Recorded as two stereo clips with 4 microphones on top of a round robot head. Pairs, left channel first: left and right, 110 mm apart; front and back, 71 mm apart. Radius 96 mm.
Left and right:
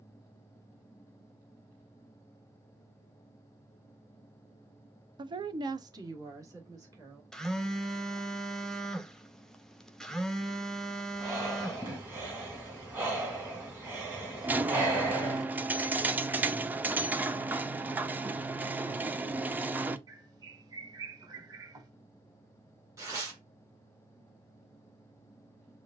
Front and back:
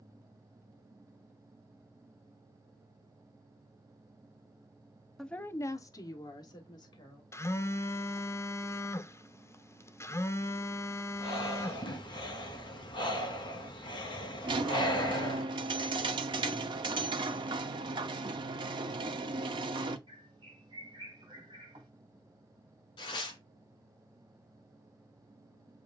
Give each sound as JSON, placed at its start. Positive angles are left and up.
{"t": 5.2, "sound": "a woman speaking", "azimuth_deg": -90, "distance_m": 0.5}
{"t": 7.3, "sound": "a phone buzzing", "azimuth_deg": 10, "distance_m": 0.8}
{"t": 11.2, "sound": "breathing", "azimuth_deg": -15, "distance_m": 2.5}
{"t": 14.4, "sound": "a squeak", "azimuth_deg": -165, "distance_m": 0.7}
{"t": 20.1, "sound": "a bird", "azimuth_deg": -145, "distance_m": 1.2}
{"t": 23.0, "sound": "tearing paper", "azimuth_deg": -20, "distance_m": 1.5}